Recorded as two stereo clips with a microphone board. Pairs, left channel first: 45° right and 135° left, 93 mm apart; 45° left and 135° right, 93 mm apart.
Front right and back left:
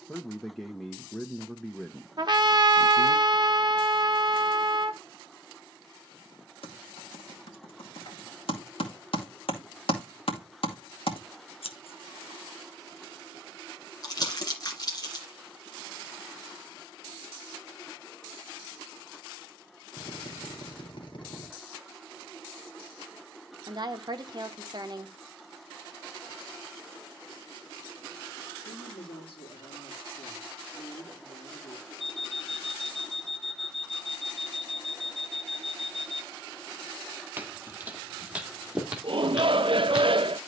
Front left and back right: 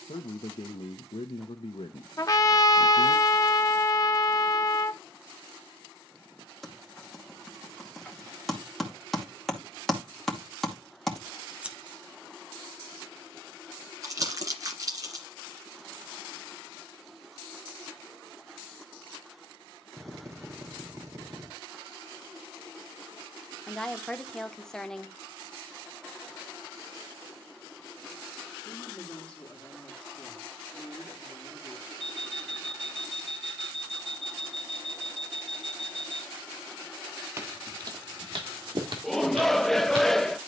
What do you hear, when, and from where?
0.1 s a man speaking: 45° left, 0.7 m
2.2 s a trumpet: 95° left, 0.7 m
6.6 s typing on a keyboard: 45° right, 2 m
11.6 s scissors: 60° right, 1.1 m
14.0 s crumpling: 85° right, 1.9 m
19.9 s a drill: 80° right, 1.8 m
23.7 s a woman speaking: 125° left, 0.9 m
28.6 s a woman speaking: 30° right, 2.5 m
32.0 s an alarm clock: 40° right, 0.8 m
37.4 s footsteps: 170° right, 1.2 m; by 40.0 s 145° right, 3 m
39.0 s a shout: 130° left, 0.5 m